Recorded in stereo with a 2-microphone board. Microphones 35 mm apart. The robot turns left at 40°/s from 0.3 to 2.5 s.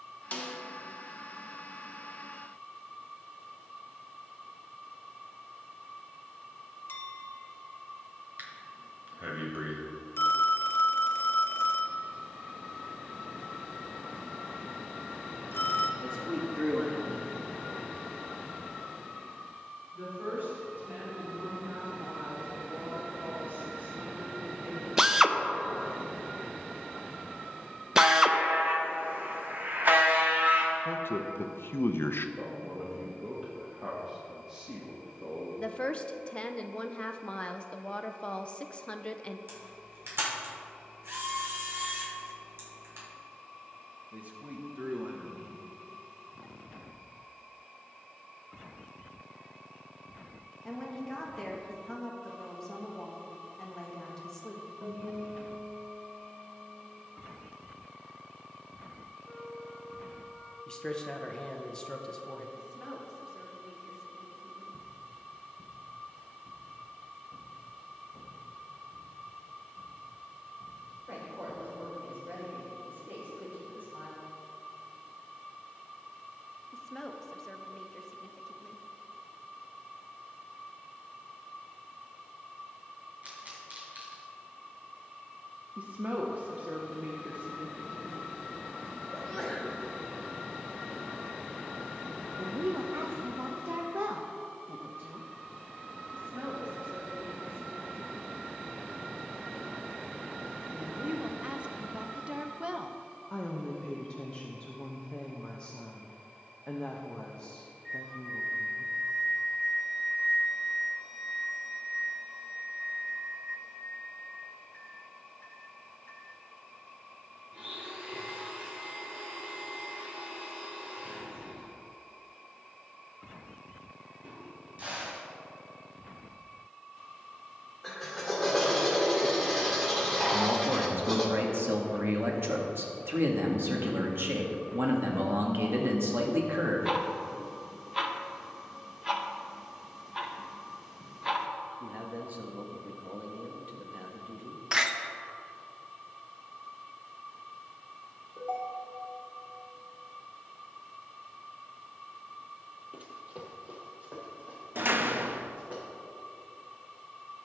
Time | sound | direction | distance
0.3 | a snare drum | 45° left (ahead or behind) | 1.1 m
6.9 | a clink | 75° left (ahead or behind) | 0.8 m
8.4 | breathing | 60° right (ahead or behind) | 1.3 m
10.2 | a phone ringing | 85° left | 0.6 m
16.0 | a man speaking | 35° right (ahead or behind) | 2.0 m
19.9 | a woman speaking | 65° right (ahead or behind) | 3.5 m
25.0 | a drill | 15° right (ahead or behind) | 0.5 m
28.0 | a buzzer | 55° right (ahead or behind) | 1.3 m
30.9 | a man speaking | 85° left | 0.6 m
32.4 | a man speaking | 20° right (ahead or behind) | 1.5 m
35.6 | a woman speaking | 30° left (ahead or behind) | 0.6 m
39.5 | a camera shutter | 80° right | 2.5 m
44.1 | a man speaking | 45° right (ahead or behind) | 1.2 m
50.6 | a woman speaking | 15° left (ahead or behind) | 1.4 m
54.8 | a guitar | 55° right (ahead or behind) | 2 m
59.2 | a flute | 30° left (ahead or behind) | 1.3 m
60.7 | a man speaking | 20° left (ahead or behind) | 0.8 m
62.6 | a woman speaking | 15° right (ahead or behind) | 1.8 m
64.7 | footsteps | 30° left (ahead or behind) | 2 m
71.1 | a woman speaking | 60° right (ahead or behind) | 4 m
76.7 | a woman speaking | 10° left (ahead or behind) | 0.9 m
83.2 | a pop | 45° right (ahead or behind) | 3 m
85.8 | a woman speaking | 45° right (ahead or behind) | 0.9 m
89.1 | a sneeze | 10° left (ahead or behind) | 2 m
92.4 | a woman speaking | 70° right (ahead or behind) | 0.8 m
96.1 | a woman speaking | 60° right (ahead or behind) | 2.5 m
100.8 | a woman speaking | 30° right (ahead or behind) | 0.6 m
103.3 | a woman speaking | 25° left (ahead or behind) | 0.8 m
107.8 | a flute | 10° right (ahead or behind) | 1.2 m
114.7 | a microwave | 70° left (ahead or behind) | 1.2 m
117.5 | a blender | 45° right (ahead or behind) | 4 m
124.2 | a crack | 40° right (ahead or behind) | 3 m
127.8 | a drill | 5° left (ahead or behind) | 1.8 m
130.3 | a man speaking | 75° right (ahead or behind) | 1.4 m
136.8 | ticking | 15° right (ahead or behind) | 0.8 m
141.8 | a man speaking | 50° right (ahead or behind) | 1.2 m
144.7 | a door slam | 20° right (ahead or behind) | 0.7 m
148.4 | a ringtone | 55° right (ahead or behind) | 2.0 m
152.9 | running footsteps | 35° right (ahead or behind) | 1.4 m
154.8 | a door slam | 60° right (ahead or behind) | 0.5 m